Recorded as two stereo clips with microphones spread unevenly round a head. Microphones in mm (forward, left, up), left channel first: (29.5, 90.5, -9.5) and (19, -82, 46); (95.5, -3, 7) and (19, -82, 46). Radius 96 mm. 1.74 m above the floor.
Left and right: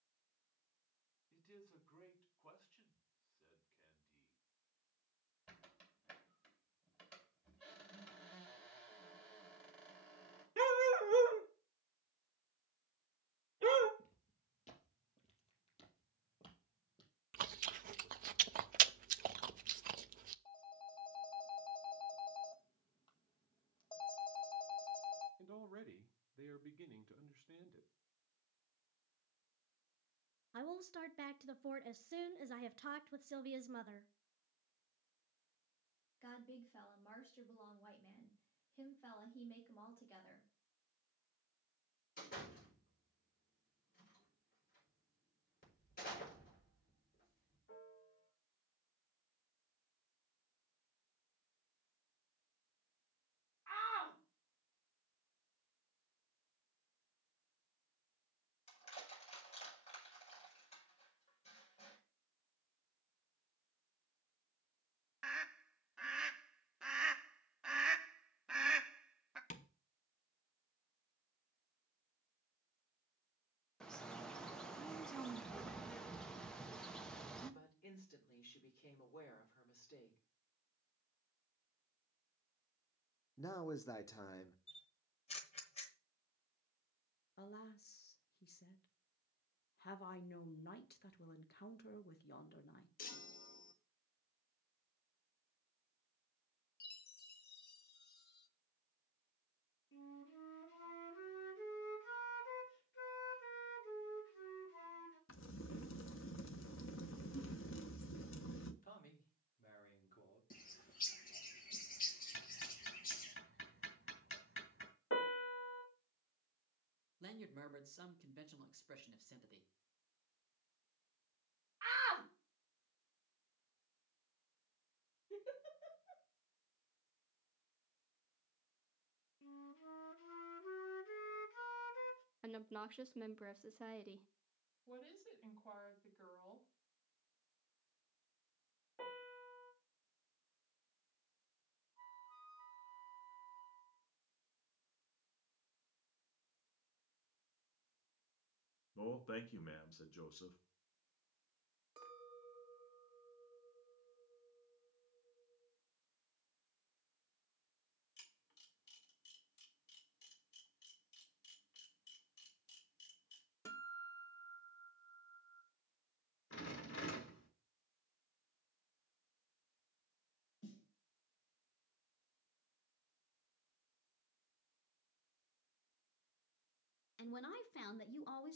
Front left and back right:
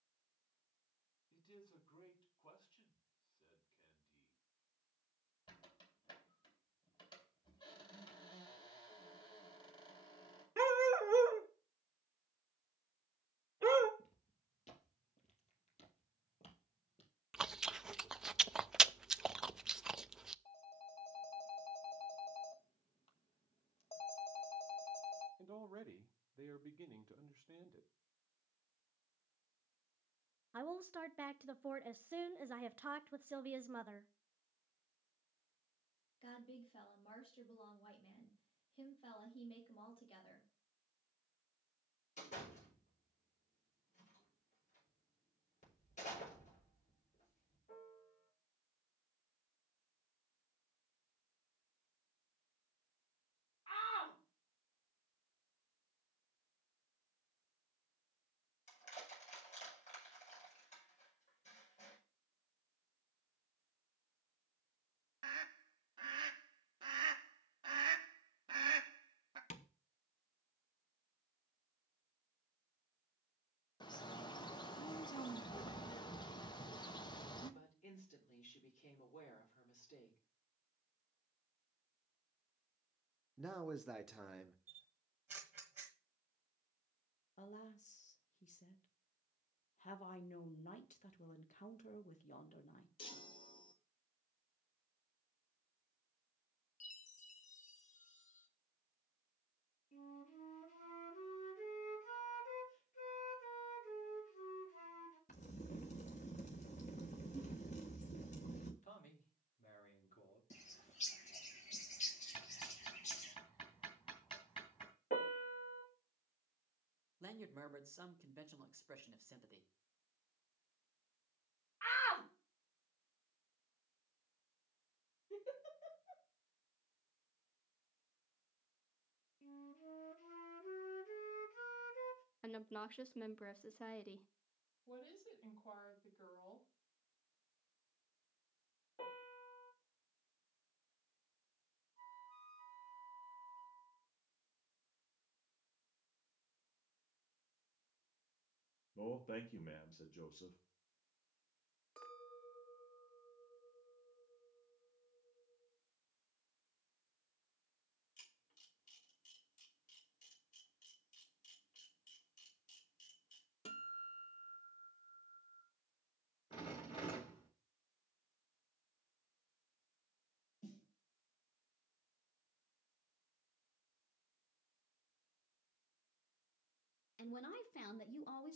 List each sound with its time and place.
1.3 s a man speaking: 5° left, 5 m
5.5 s a squeak: 5° right, 4 m
10.6 s a dog barking: 90° right, 1.9 m
14.0 s footsteps: 40° left, 2.5 m; by 17.1 s 15° left, 3.5 m
17.3 s chewing: 45° right, 0.5 m
20.4 s a phone ringing: 15° left, 1.2 m
25.4 s a man speaking: 80° right, 0.8 m
30.5 s a woman speaking: 65° right, 0.5 m
36.2 s a woman speaking: 5° left, 3 m
42.2 s a door slam: 45° left, 6 m
47.7 s a piano: 70° left, 3 m
53.7 s a shout: 10° left, 5 m
58.7 s crushing: 30° left, 6 m
65.2 s a scream: 165° right, 0.7 m
69.5 s tapping: 30° left, 0.8 m
73.8 s a bird: 10° right, 0.9 m
77.5 s a woman speaking: 45° left, 5 m
83.4 s a man speaking: 175° left, 0.6 m
84.7 s a camera shutter: 150° left, 1.0 m
87.4 s a woman speaking: 55° left, 1.3 m
93.0 s a chime: 85° left, 0.7 m
96.8 s a chime: 55° left, 1.0 m
99.9 s a flute: 65° left, 3.5 m
105.3 s a crack: 95° left, 1.0 m
108.8 s a man speaking: 40° left, 3.5 m
110.5 s a bird: 45° left, 2.5 m
112.3 s ticking: 120° left, 3 m
115.1 s a piano: 70° left, 2 m
117.2 s a man speaking: 75° right, 1.6 m
121.8 s a shout: 25° right, 2.0 m
125.3 s a giggle: 25° left, 5 m
129.4 s a flute: 70° left, 0.7 m
132.4 s a woman speaking: 60° right, 0.6 m
134.9 s a woman speaking: straight ahead, 4.5 m
139.0 s a piano: 5° left, 4 m
142.0 s a flute: 20° left, 5.5 m
148.9 s a man speaking: 90° left, 0.9 m
152.0 s a clink: 45° right, 1.7 m
158.2 s a camera shutter: 55° left, 4 m
163.7 s a guitar: 10° left, 1.2 m
166.5 s a rattle: 120° left, 2 m
170.6 s a snare drum: 65° left, 2 m
177.2 s a woman speaking: 55° left, 0.9 m